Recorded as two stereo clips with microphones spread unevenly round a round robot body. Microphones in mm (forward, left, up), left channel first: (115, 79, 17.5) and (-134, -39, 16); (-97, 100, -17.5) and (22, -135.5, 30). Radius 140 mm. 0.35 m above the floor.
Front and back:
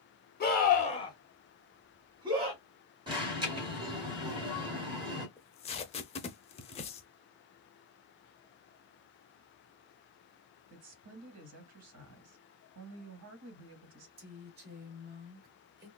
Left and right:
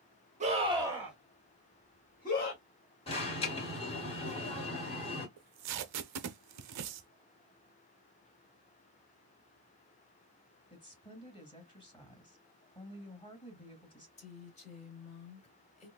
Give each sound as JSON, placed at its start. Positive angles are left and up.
{"t": 0.4, "sound": "a scream", "azimuth_deg": 0, "distance_m": 1.4}
{"t": 3.1, "sound": "an alarm", "azimuth_deg": 145, "distance_m": 2.0}
{"t": 5.4, "sound": "tape being pulled", "azimuth_deg": -40, "distance_m": 0.5}
{"t": 10.7, "sound": "a woman speaking", "azimuth_deg": 180, "distance_m": 2.0}
{"t": 14.2, "sound": "a woman speaking", "azimuth_deg": 165, "distance_m": 2.0}